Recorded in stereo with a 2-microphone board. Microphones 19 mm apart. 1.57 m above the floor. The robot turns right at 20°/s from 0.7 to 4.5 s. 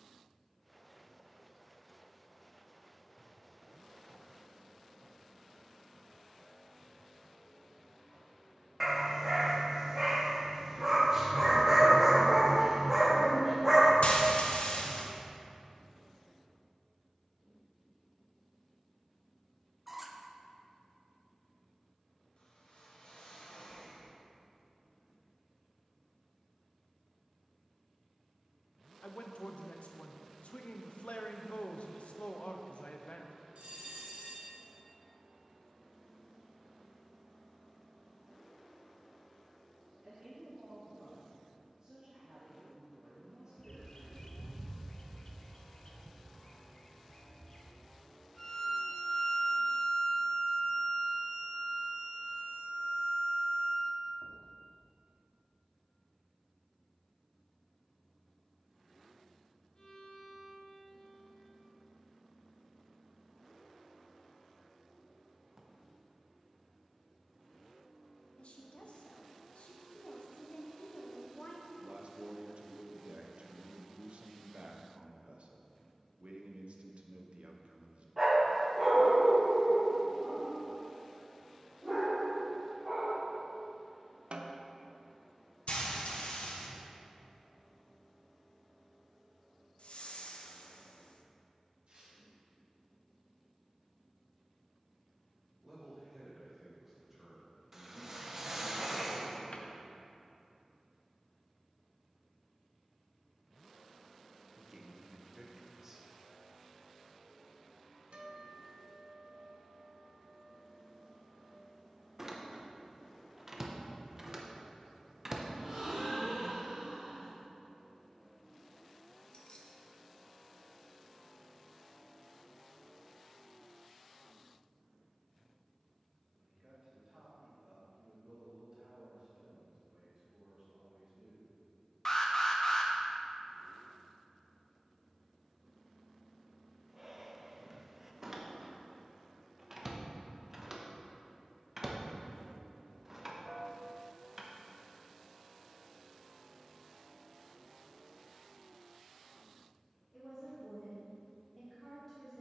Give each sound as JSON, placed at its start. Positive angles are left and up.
{"t": 3.2, "sound": "footsteps", "side_deg": -30, "distance_m": 2.0}
{"t": 8.8, "sound": "a dog barking", "side_deg": -20, "distance_m": 1.0}
{"t": 14.0, "sound": "frying", "side_deg": 75, "distance_m": 0.9}
{"t": 19.9, "sound": "a squeak", "side_deg": -10, "distance_m": 0.6}
{"t": 22.4, "sound": "a whoosh", "side_deg": 60, "distance_m": 2.5}
{"t": 23.7, "sound": "chewing", "side_deg": 35, "distance_m": 2.5}
{"t": 29.0, "sound": "a man speaking", "side_deg": 80, "distance_m": 0.6}
{"t": 33.5, "sound": "a bell", "side_deg": -75, "distance_m": 1.4}
{"t": 40.0, "sound": "a woman speaking", "side_deg": -40, "distance_m": 2.5}
{"t": 43.6, "sound": "a bird", "side_deg": 30, "distance_m": 0.7}
{"t": 48.4, "sound": "a violin", "side_deg": 5, "distance_m": 2.5}
{"t": 54.2, "sound": "a thud", "side_deg": -10, "distance_m": 1.2}
{"t": 59.8, "sound": "a violin", "side_deg": 40, "distance_m": 2.0}
{"t": 65.5, "sound": "a drawer", "side_deg": -30, "distance_m": 0.7}
{"t": 68.4, "sound": "a woman speaking", "side_deg": 85, "distance_m": 0.9}
{"t": 71.8, "sound": "a man speaking", "side_deg": -75, "distance_m": 0.8}
{"t": 78.2, "sound": "a dog barking", "side_deg": -20, "distance_m": 1.3}
{"t": 84.3, "sound": "a snare drum", "side_deg": -60, "distance_m": 0.5}
{"t": 85.7, "sound": "frying", "side_deg": 80, "distance_m": 1.0}
{"t": 89.8, "sound": "a whoosh", "side_deg": 60, "distance_m": 0.6}
{"t": 91.9, "sound": "tearing paper", "side_deg": -65, "distance_m": 2.0}
{"t": 95.6, "sound": "a man speaking", "side_deg": -15, "distance_m": 2.5}
{"t": 97.7, "sound": "a whoosh", "side_deg": -20, "distance_m": 0.9}
{"t": 99.5, "sound": "a cupboard door", "side_deg": 80, "distance_m": 0.7}
{"t": 104.6, "sound": "a man speaking", "side_deg": -25, "distance_m": 0.9}
{"t": 108.1, "sound": "a guitar", "side_deg": -65, "distance_m": 1.0}
{"t": 112.2, "sound": "a door slam", "side_deg": -25, "distance_m": 0.7}
{"t": 115.5, "sound": "a gasp", "side_deg": -40, "distance_m": 1.8}
{"t": 119.3, "sound": "keys jangling", "side_deg": 45, "distance_m": 0.8}
{"t": 126.3, "sound": "a man speaking", "side_deg": -35, "distance_m": 2.5}
{"t": 132.1, "sound": "an alarm", "side_deg": 30, "distance_m": 0.9}
{"t": 136.9, "sound": "breathing", "side_deg": -15, "distance_m": 0.5}
{"t": 138.2, "sound": "a door slam", "side_deg": -25, "distance_m": 0.8}
{"t": 143.4, "sound": "a piano", "side_deg": -30, "distance_m": 1.4}
{"t": 150.1, "sound": "a woman speaking", "side_deg": 5, "distance_m": 1.7}